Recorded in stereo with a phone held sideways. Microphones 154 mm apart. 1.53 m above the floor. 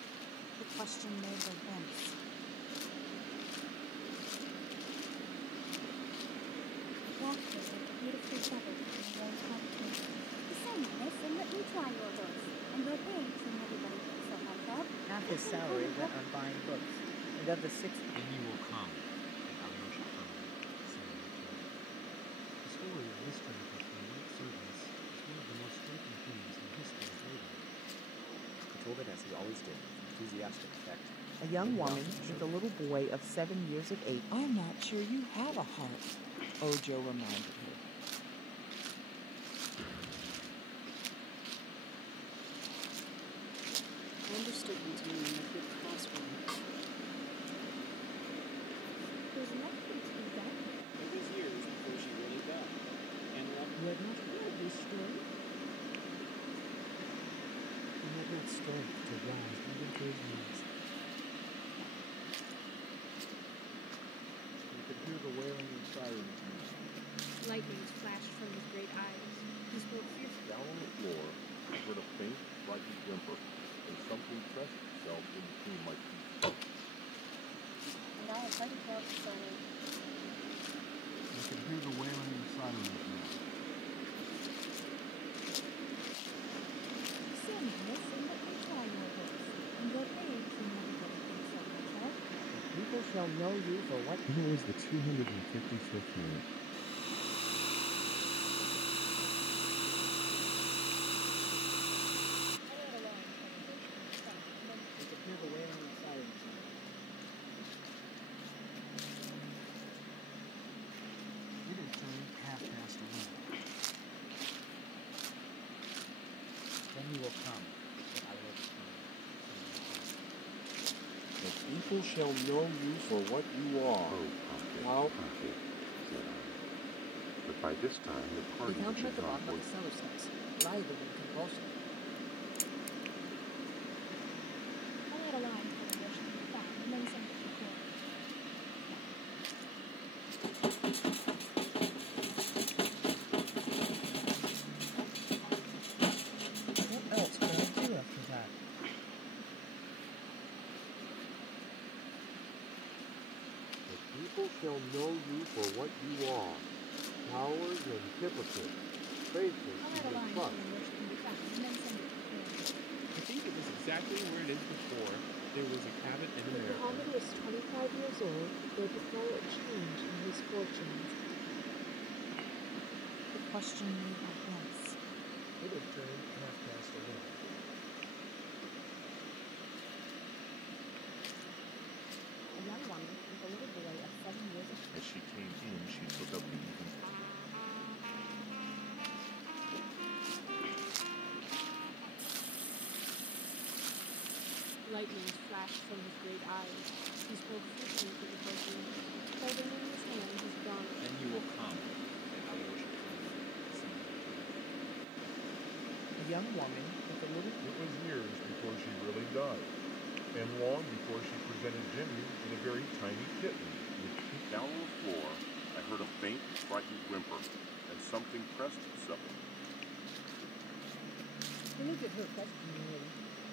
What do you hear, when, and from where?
0.6 s a woman speaking: 20° left (ahead or behind)
7.2 s a woman speaking: 45° right (ahead or behind)
10.5 s a woman speaking: 15° left (ahead or behind)
15.1 s a man speaking: 15° right (ahead or behind)
18.1 s a man speaking: 5° right (ahead or behind)
22.6 s a man speaking: 25° left (ahead or behind)
28.7 s a man speaking: 15° right (ahead or behind)
31.4 s a woman speaking: 20° right (ahead or behind)
34.3 s a woman speaking: 40° left (ahead or behind)
39.8 s a door slam: 5° right (ahead or behind)
44.3 s a woman speaking: centre (ahead or behind)
46.5 s a snare drum: centre (ahead or behind)
49.4 s a woman speaking: 40° right (ahead or behind)
51.0 s a man speaking: 60° left (ahead or behind)
53.8 s a woman speaking: 60° left (ahead or behind)
58.0 s a man speaking: 60° right (ahead or behind)
64.7 s a man speaking: 15° right (ahead or behind)
67.4 s a woman speaking: 75° left (ahead or behind)
70.5 s a man speaking: 45° left (ahead or behind)
76.4 s a door slam: 40° left (ahead or behind)
78.2 s a woman speaking: 30° right (ahead or behind)
81.3 s a man speaking: 20° left (ahead or behind)
87.3 s a woman speaking: 55° left (ahead or behind)
92.5 s a man speaking: 40° right (ahead or behind)
94.3 s a man speaking: 85° left
96.7 s a hair dryer: 40° left (ahead or behind)
102.7 s a woman speaking: 55° right (ahead or behind)
105.0 s a man speaking: 75° left (ahead or behind)
111.7 s a man speaking: 25° right (ahead or behind)
116.9 s a man speaking: 25° left (ahead or behind)
121.4 s a man speaking: 55° left (ahead or behind)
124.1 s a man speaking: 10° right (ahead or behind)
128.6 s a man speaking: 25° right (ahead or behind)
130.6 s a crack: 80° left
135.1 s a woman speaking: 40° left (ahead or behind)
140.4 s dishes clattering: 40° left (ahead or behind)
146.9 s a woman speaking: 85° right
153.9 s a man speaking: 20° right (ahead or behind)
159.8 s a woman speaking: 80° right
163.2 s a man speaking: 80° right
166.5 s a woman speaking: 30° right (ahead or behind)
173.3 s a woman speaking: 40° right (ahead or behind)
175.6 s a man speaking: 25° right (ahead or behind)
182.6 s a woman speaking: 25° left (ahead or behind)
184.9 s a man speaking: 5° left (ahead or behind)
187.0 s a trumpet: 50° right (ahead or behind)
192.2 s a running tap: 10° right (ahead or behind)
194.9 s a woman speaking: 30° right (ahead or behind)
201.0 s a man speaking: centre (ahead or behind)
206.2 s a woman speaking: 70° left (ahead or behind)
207.6 s a man speaking: 5° right (ahead or behind)
214.5 s a man speaking: 15° left (ahead or behind)
221.8 s a woman speaking: 55° left (ahead or behind)